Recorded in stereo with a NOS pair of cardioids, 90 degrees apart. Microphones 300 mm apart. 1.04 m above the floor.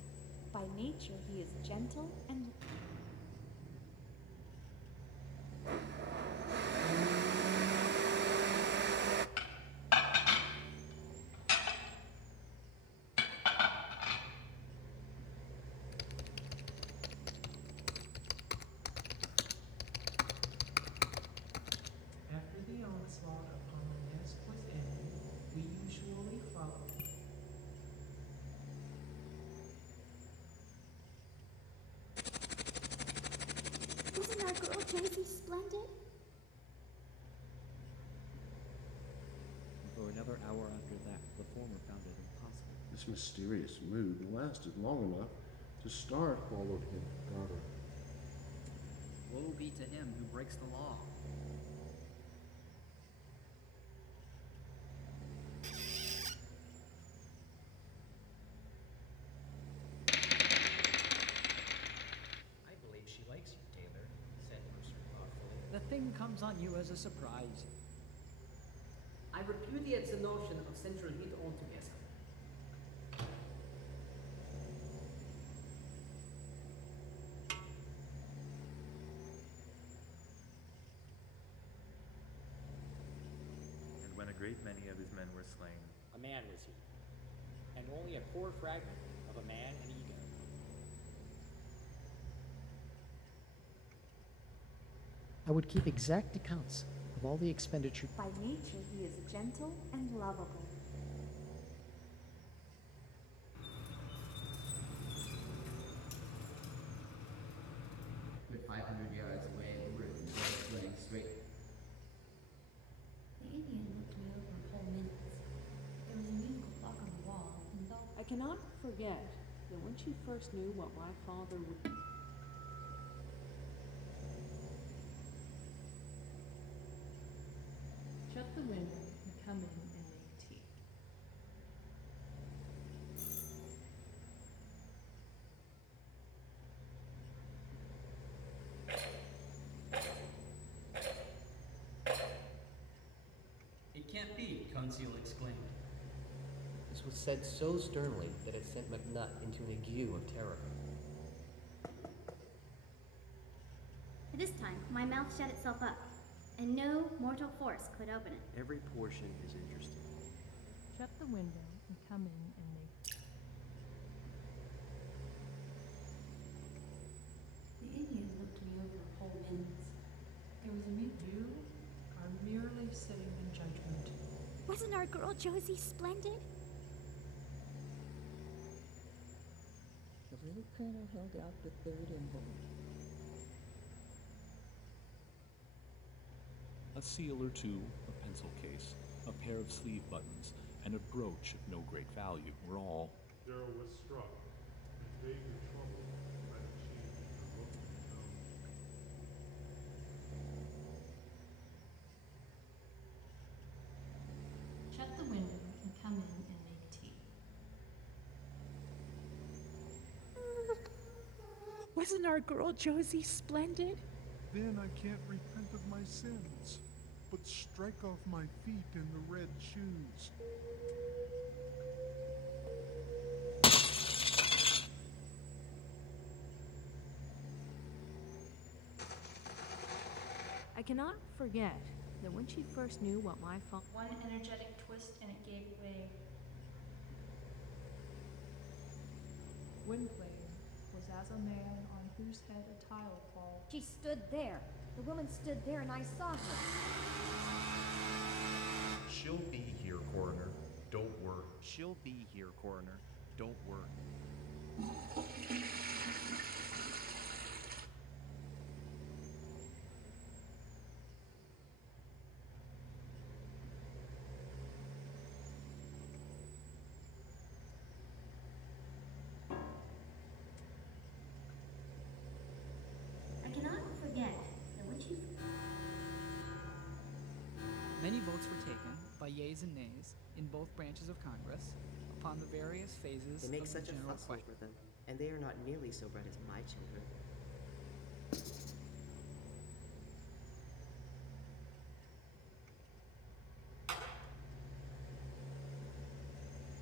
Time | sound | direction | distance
0.5 | a woman speaking | 20° left | 3 m
2.6 | an explosion | 40° right | 6 m
5.7 | a blender | 40° right | 1.0 m
9.4 | dishes clattering | 60° left | 4 m
15.9 | typing on a keyboard | 35° left | 0.7 m
22.3 | a woman speaking | 60° right | 6.5 m
26.9 | a bicycle bell | 60° left | 5 m
32.2 | typing on a keyboard | 35° left | 1.2 m
34.2 | a woman speaking | 10° right | 4.5 m
39.8 | a man speaking | 65° left | 1.2 m
42.9 | a man speaking | 45° left | 2.0 m
46.5 | a man speaking | 20° right | 3 m
49.3 | a man speaking | 50° left | 2 m
55.6 | a squeak | 25° right | 0.7 m
60.1 | a rattle | 35° left | 1.0 m
62.6 | a man speaking | 40° left | 4 m
65.7 | a man speaking | 60° right | 1.8 m
69.3 | a man speaking | 45° right | 4 m
73.1 | a microwave | 50° right | 7 m
77.5 | a snare drum | 55° right | 1.3 m
84.0 | a man speaking | 45° left | 2.5 m
86.1 | a man speaking | 20° right | 3 m
92.2 | a thud | 40° right | 4 m
95.5 | a man speaking | straight ahead | 0.5 m
98.2 | a woman speaking | 10° left | 3 m
103.5 | a squeak | 70° left | 5 m
108.5 | a man speaking | 40° right | 9.5 m
110.3 | a whoosh | 65° left | 0.9 m
113.4 | a woman speaking | 50° right | 6.5 m
118.2 | a woman speaking | 15° left | 3 m
121.8 | a guitar | 40° right | 1.2 m
128.3 | a woman speaking | 35° left | 3.5 m
133.2 | a doorbell | 65° left | 5.5 m
138.9 | a rattle | 40° right | 7.5 m
143.9 | a man speaking | 35° right | 7.5 m
146.9 | a man speaking | 20° right | 3.5 m
151.8 | knocking | 10° left | 4 m
154.3 | a woman speaking | 40° right | 3 m
158.5 | a man speaking | 45° left | 2.5 m
160.9 | a woman speaking | 65° left | 0.6 m
163.0 | dripping | 45° right | 3 m
167.8 | a woman speaking | 70° right | 7.5 m
171.2 | a woman speaking | 55° right | 5 m
174.7 | a woman speaking | 65° right | 0.8 m
180.3 | a woman speaking | 20° right | 1.5 m
186.9 | a man speaking | 20° left | 1.0 m
193.4 | a man speaking | 65° right | 3.5 m
204.9 | a woman speaking | 60° right | 7.5 m
210.4 | laughter | straight ahead | 1.5 m
212.0 | a woman speaking | 35° right | 0.5 m
214.5 | a man speaking | 60° right | 0.8 m
220.4 | an alarm | 25° right | 5.5 m
223.6 | breaking glass | 20° left | 0.5 m
229.0 | sawing | 35° left | 2 m
230.8 | a woman speaking | 65° left | 0.7 m
233.9 | a woman speaking | 45° right | 7.5 m
239.8 | a woman speaking | 60° left | 2 m
243.7 | a woman speaking | straight ahead | 2 m
246.3 | a blender | 50° right | 6.5 m
249.1 | a man speaking | 60° left | 3.5 m
251.6 | a man speaking | 65° right | 0.5 m
254.8 | a toilet flushing | 30° right | 1.5 m
269.5 | a piano | 70° left | 3 m
273.4 | a woman speaking | 40° right | 9 m
275.4 | an alarm | 50° left | 3 m
278.0 | a man speaking | 65° right | 0.7 m
283.4 | a man speaking | 40° left | 2.5 m
288.3 | writing | 65° left | 1.8 m
293.9 | a clap | 70° right | 8.5 m